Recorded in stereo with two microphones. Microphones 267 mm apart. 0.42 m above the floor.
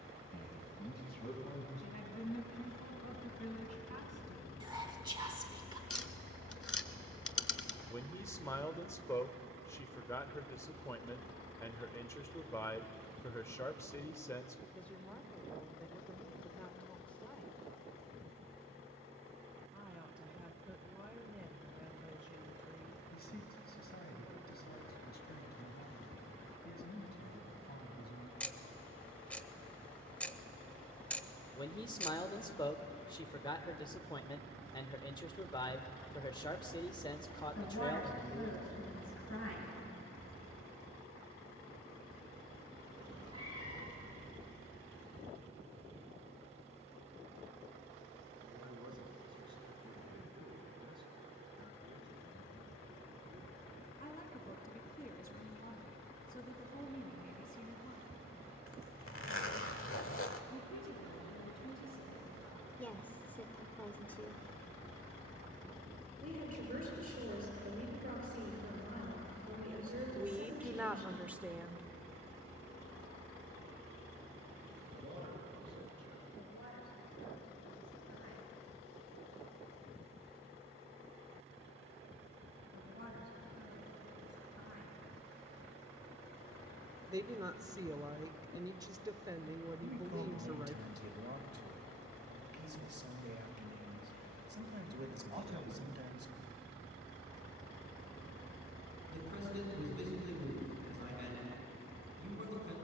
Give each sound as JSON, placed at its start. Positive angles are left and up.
{"t": 0.3, "sound": "a man speaking", "side_deg": 30, "distance_m": 2.5}
{"t": 1.8, "sound": "a woman speaking", "side_deg": 70, "distance_m": 3.5}
{"t": 4.6, "sound": "whispering", "side_deg": -15, "distance_m": 1.1}
{"t": 5.9, "sound": "tapping", "side_deg": 60, "distance_m": 0.9}
{"t": 7.9, "sound": "a man speaking", "side_deg": 10, "distance_m": 1.1}
{"t": 14.7, "sound": "a woman speaking", "side_deg": 5, "distance_m": 1.7}
{"t": 19.7, "sound": "a woman speaking", "side_deg": -5, "distance_m": 1.1}
{"t": 23.1, "sound": "a man speaking", "side_deg": 35, "distance_m": 3.0}
{"t": 28.4, "sound": "ticking", "side_deg": 5, "distance_m": 0.7}
{"t": 31.6, "sound": "a man speaking", "side_deg": 15, "distance_m": 1.1}
{"t": 37.6, "sound": "a woman speaking", "side_deg": 65, "distance_m": 3.5}
{"t": 43.0, "sound": "a cat meowing", "side_deg": -20, "distance_m": 8.0}
{"t": 48.4, "sound": "a man speaking", "side_deg": -15, "distance_m": 4.0}
{"t": 54.0, "sound": "a woman speaking", "side_deg": 30, "distance_m": 3.5}
{"t": 58.7, "sound": "a zipper", "side_deg": 55, "distance_m": 1.2}
{"t": 60.5, "sound": "a woman speaking", "side_deg": 80, "distance_m": 7.0}
{"t": 62.8, "sound": "a woman speaking", "side_deg": 5, "distance_m": 1.0}
{"t": 66.2, "sound": "a woman speaking", "side_deg": -30, "distance_m": 8.5}
{"t": 70.2, "sound": "a woman speaking", "side_deg": -5, "distance_m": 0.9}
{"t": 74.9, "sound": "a man speaking", "side_deg": -20, "distance_m": 7.0}
{"t": 76.4, "sound": "a woman speaking", "side_deg": 65, "distance_m": 6.0}
{"t": 82.7, "sound": "a woman speaking", "side_deg": -30, "distance_m": 4.0}
{"t": 87.1, "sound": "a woman speaking", "side_deg": -15, "distance_m": 0.8}
{"t": 89.8, "sound": "a man speaking", "side_deg": -40, "distance_m": 2.0}
{"t": 95.3, "sound": "a man speaking", "side_deg": -25, "distance_m": 3.0}
{"t": 99.1, "sound": "a man speaking", "side_deg": -40, "distance_m": 5.0}